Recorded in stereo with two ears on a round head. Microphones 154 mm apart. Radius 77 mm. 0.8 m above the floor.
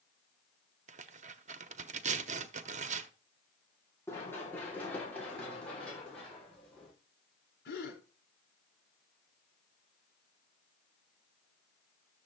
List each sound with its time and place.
0.9 s tearing paper: 45° right (ahead or behind), 0.9 m
4.1 s running footsteps: 15° left (ahead or behind), 7 m; by 6.9 s centre (ahead or behind), 8.5 m
7.7 s a gasp: 65° left (ahead or behind), 5 m